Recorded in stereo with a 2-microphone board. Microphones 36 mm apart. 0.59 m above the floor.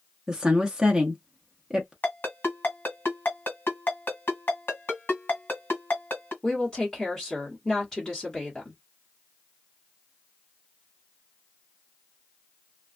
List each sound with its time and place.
0.3 s a woman speaking: 15° right (ahead or behind), 0.7 m
2.0 s a ringtone: 75° left (ahead or behind), 1.6 m
6.4 s a woman speaking: 15° left (ahead or behind), 1.2 m